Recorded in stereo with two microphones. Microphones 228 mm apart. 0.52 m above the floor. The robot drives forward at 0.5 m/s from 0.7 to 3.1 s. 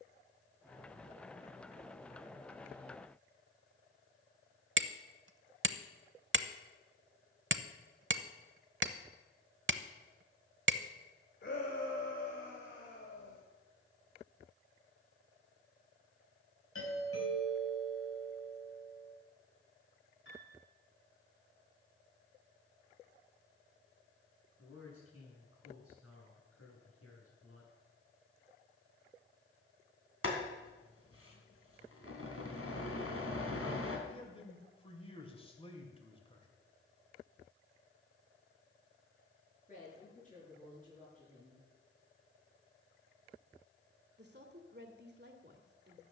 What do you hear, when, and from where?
4.8 s hammering: 60° right (ahead or behind), 0.7 m
11.4 s a shout: 55° left (ahead or behind), 2.0 m
16.8 s a doorbell: 70° left (ahead or behind), 4.5 m
20.2 s a piano: 60° left (ahead or behind), 4.5 m
24.6 s a man speaking: 80° left, 6 m
30.2 s boiling: 80° left, 2.5 m
34.1 s a man speaking: 25° left (ahead or behind), 2.5 m
39.7 s a woman speaking: 35° left (ahead or behind), 7.5 m
44.2 s a woman speaking: 50° right (ahead or behind), 1.9 m